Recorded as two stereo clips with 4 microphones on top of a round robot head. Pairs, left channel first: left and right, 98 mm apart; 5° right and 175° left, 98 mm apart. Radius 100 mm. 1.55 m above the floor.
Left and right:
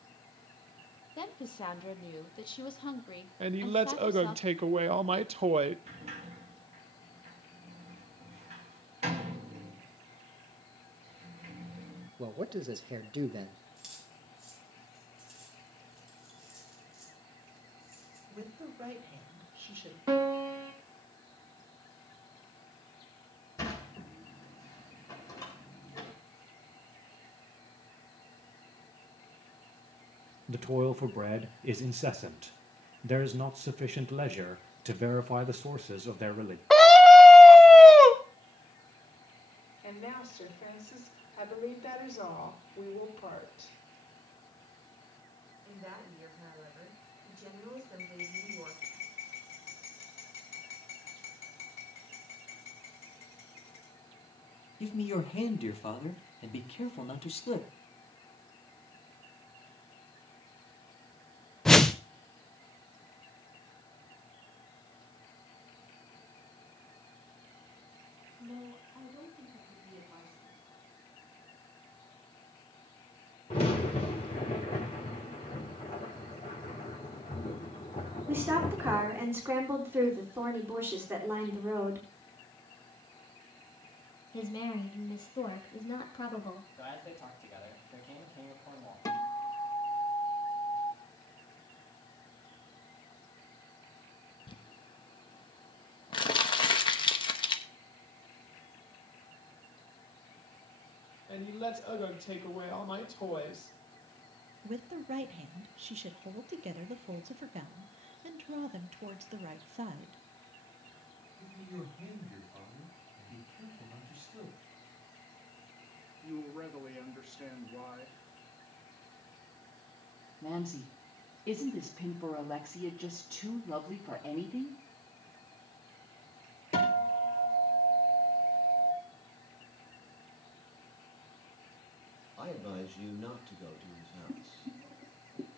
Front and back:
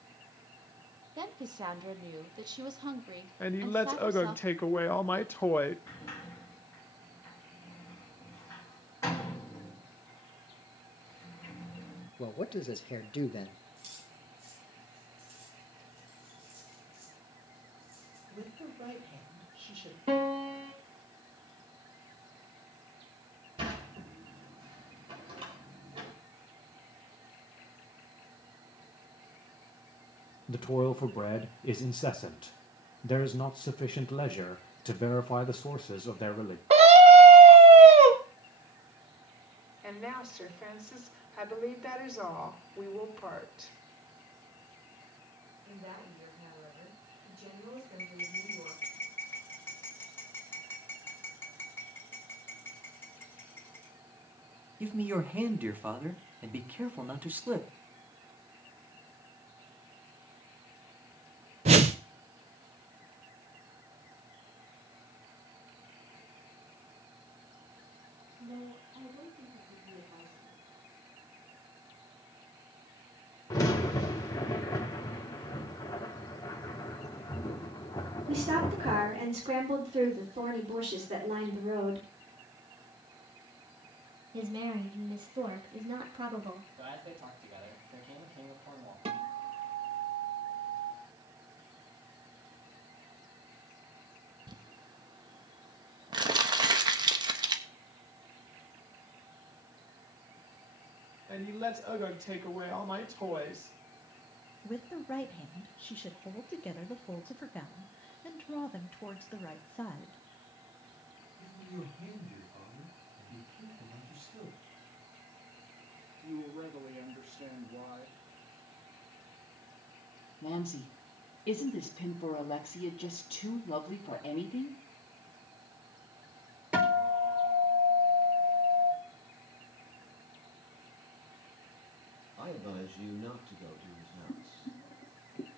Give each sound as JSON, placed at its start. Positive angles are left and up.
{"t": 1.2, "sound": "a woman speaking", "azimuth_deg": 130, "distance_m": 1.3}
{"t": 3.4, "sound": "a man speaking", "azimuth_deg": -75, "distance_m": 0.5}
{"t": 5.9, "sound": "a sliding door", "azimuth_deg": -80, "distance_m": 1.1}
{"t": 12.2, "sound": "a man speaking", "azimuth_deg": -45, "distance_m": 0.7}
{"t": 13.8, "sound": "keys jangling", "azimuth_deg": -175, "distance_m": 8.0}
{"t": 18.3, "sound": "a woman speaking", "azimuth_deg": -155, "distance_m": 3.5}
{"t": 20.1, "sound": "a piano", "azimuth_deg": -135, "distance_m": 1.8}
{"t": 23.6, "sound": "a sliding door", "azimuth_deg": 145, "distance_m": 4.5}
{"t": 30.5, "sound": "a man speaking", "azimuth_deg": -65, "distance_m": 0.8}
{"t": 36.7, "sound": "a scream", "azimuth_deg": 175, "distance_m": 0.9}
{"t": 39.8, "sound": "a woman speaking", "azimuth_deg": 90, "distance_m": 5.0}
{"t": 45.6, "sound": "a woman speaking", "azimuth_deg": -155, "distance_m": 7.0}
{"t": 48.0, "sound": "cutlery clinking", "azimuth_deg": 60, "distance_m": 3.0}
{"t": 54.8, "sound": "a man speaking", "azimuth_deg": 100, "distance_m": 1.7}
{"t": 61.6, "sound": "a whoosh", "azimuth_deg": 175, "distance_m": 0.5}
{"t": 68.4, "sound": "a woman speaking", "azimuth_deg": -170, "distance_m": 9.0}
{"t": 73.5, "sound": "a crack", "azimuth_deg": 45, "distance_m": 1.7}
{"t": 78.3, "sound": "a woman speaking", "azimuth_deg": -155, "distance_m": 4.0}
{"t": 84.3, "sound": "a woman speaking", "azimuth_deg": 135, "distance_m": 2.5}
{"t": 86.8, "sound": "a man speaking", "azimuth_deg": 155, "distance_m": 7.5}
{"t": 89.0, "sound": "a guitar", "azimuth_deg": 145, "distance_m": 1.7}
{"t": 94.5, "sound": "crumpling", "azimuth_deg": 130, "distance_m": 1.1}
{"t": 101.3, "sound": "a man speaking", "azimuth_deg": 130, "distance_m": 5.0}
{"t": 104.6, "sound": "a woman speaking", "azimuth_deg": -85, "distance_m": 1.0}
{"t": 111.4, "sound": "a man speaking", "azimuth_deg": -165, "distance_m": 8.0}
{"t": 116.2, "sound": "a man speaking", "azimuth_deg": 175, "distance_m": 2.0}
{"t": 120.4, "sound": "a woman speaking", "azimuth_deg": 15, "distance_m": 1.9}
{"t": 126.7, "sound": "a guitar", "azimuth_deg": 95, "distance_m": 4.5}
{"t": 132.4, "sound": "a man speaking", "azimuth_deg": 180, "distance_m": 6.0}
{"t": 134.3, "sound": "boiling", "azimuth_deg": -30, "distance_m": 1.1}